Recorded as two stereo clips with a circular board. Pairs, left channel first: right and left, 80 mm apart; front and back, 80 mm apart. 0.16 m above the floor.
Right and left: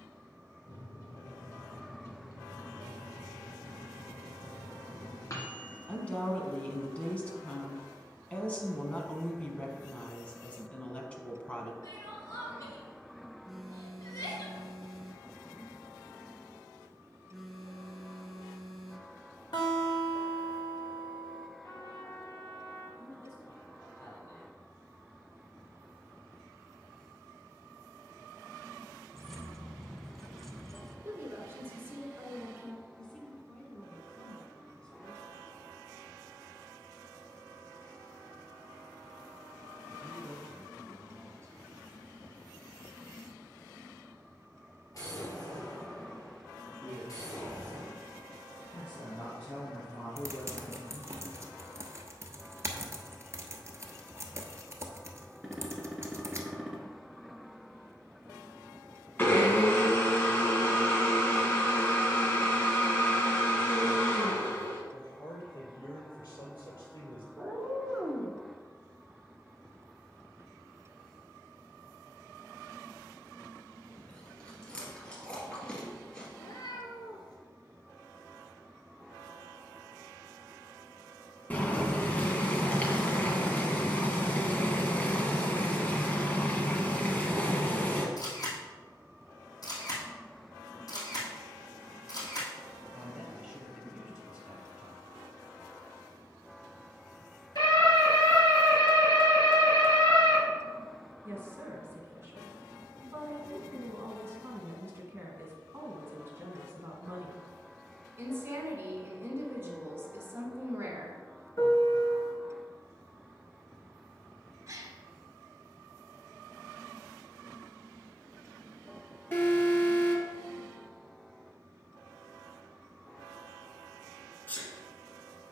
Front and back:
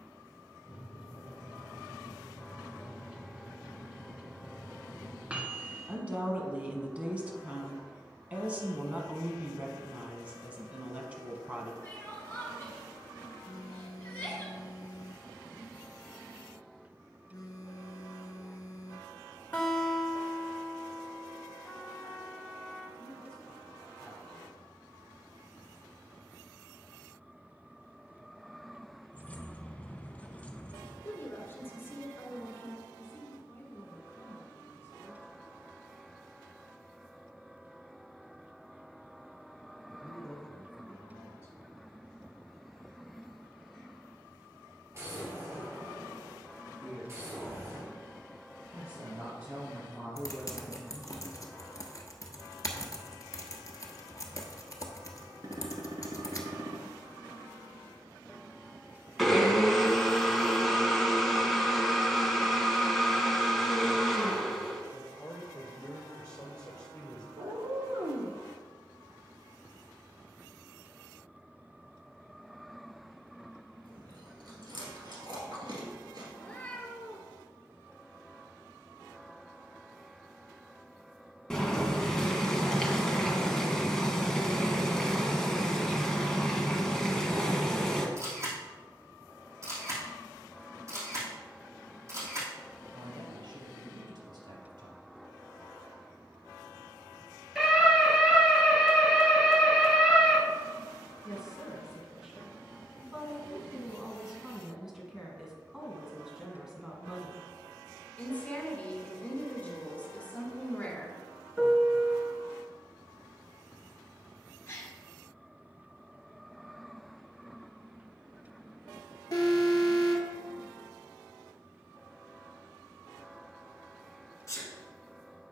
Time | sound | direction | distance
0.7 | a microwave | 110° right | 1.6 m
5.9 | a woman speaking | 135° right | 1.1 m
11.8 | crying | 60° right | 2.0 m
13.4 | a phone buzzing | straight ahead | 0.6 m
19.5 | a guitar | 70° right | 2.5 m
21.6 | a trumpet | 70° right | 2.5 m
23.0 | a man speaking | 65° right | 2 m
29.1 | keys jangling | 10° right | 0.7 m
31.1 | a woman speaking | 45° left | 1.6 m
33.0 | a woman speaking | 20° right | 1.7 m
39.9 | a man speaking | 55° left | 1.8 m
44.9 | an explosion | 130° right | 3.5 m
46.8 | a man speaking | 150° right | 2.5 m
50.2 | typing on a keyboard | 40° left | 1.0 m
55.4 | a gunshot | 170° left | 1.2 m
59.2 | a blender | 85° right | 1.6 m
64.9 | a man speaking | 65° right | 2.5 m
67.4 | a cat meowing | straight behind | 2 m
73.8 | chewing | 165° right | 2.0 m
76.4 | a cat meowing | 70° right | 1.2 m
81.5 | boiling | 70° right | 1.3 m
88.2 | a camera shutter | 130° right | 2.5 m
92.9 | a man speaking | 170° left | 3 m
97.5 | a scream | 95° right | 2.5 m
101.2 | a woman speaking | 100° left | 1.9 m
108.2 | a woman speaking | 55° left | 1.4 m
111.6 | a piano | 105° right | 1.5 m
114.7 | a gasp | 50° left | 1.2 m
119.3 | an alarm | 30° right | 1.6 m
124.5 | a sneeze | 30° right | 2 m